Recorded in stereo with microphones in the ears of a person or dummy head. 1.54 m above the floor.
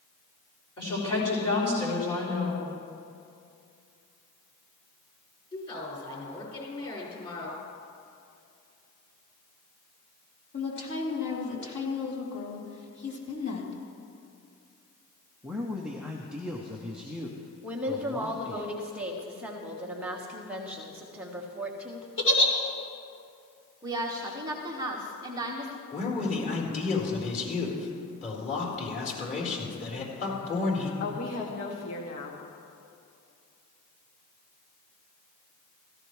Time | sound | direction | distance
0.8 | a woman speaking | 25° left (ahead or behind) | 5 m
5.5 | a woman speaking | 30° left (ahead or behind) | 6 m
10.5 | a woman speaking | 70° left (ahead or behind) | 3 m
15.4 | a man speaking | 5° right (ahead or behind) | 0.7 m
17.6 | a woman speaking | 10° right (ahead or behind) | 1.2 m
22.2 | a giggle | 75° left (ahead or behind) | 2 m
23.8 | a woman speaking | 20° right (ahead or behind) | 1.4 m
25.9 | a man speaking | 50° left (ahead or behind) | 4 m
31.0 | a woman speaking | 40° left (ahead or behind) | 2 m